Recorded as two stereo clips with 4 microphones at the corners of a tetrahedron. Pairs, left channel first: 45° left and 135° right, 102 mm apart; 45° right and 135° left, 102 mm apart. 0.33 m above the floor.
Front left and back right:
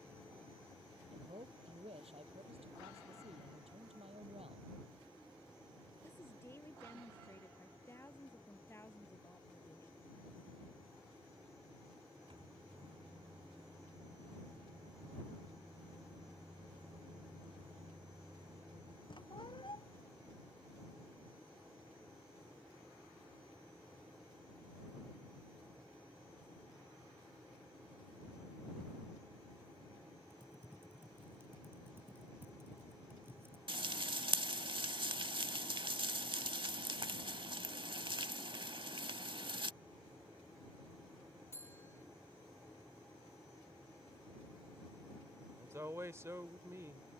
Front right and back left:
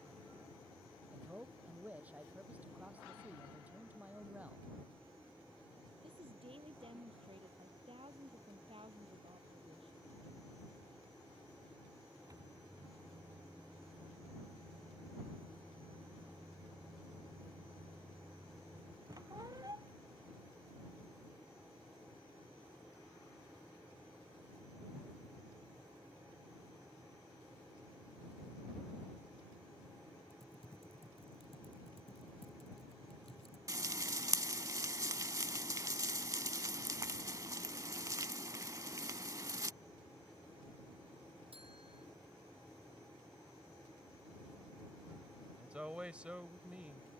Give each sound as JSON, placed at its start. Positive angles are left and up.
{"t": 1.1, "sound": "a man speaking", "azimuth_deg": -150}
{"t": 6.0, "sound": "a woman speaking", "azimuth_deg": 110}
{"t": 12.3, "sound": "a microwave", "azimuth_deg": -170}
{"t": 19.1, "sound": "a squeak", "azimuth_deg": 85}
{"t": 30.3, "sound": "typing on a keyboard", "azimuth_deg": -65}
{"t": 33.7, "sound": "frying", "azimuth_deg": -170}
{"t": 41.5, "sound": "a buzzer", "azimuth_deg": 110}
{"t": 45.6, "sound": "a woman speaking", "azimuth_deg": -160}